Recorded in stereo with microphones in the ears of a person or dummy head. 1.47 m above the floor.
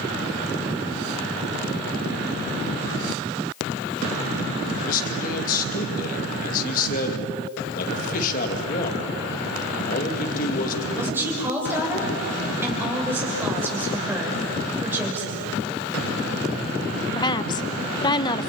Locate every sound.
4.8 s a man speaking: 50° left (ahead or behind), 2 m
10.9 s a woman speaking: 15° right (ahead or behind), 5.5 m
17.1 s a woman speaking: 25° left (ahead or behind), 0.9 m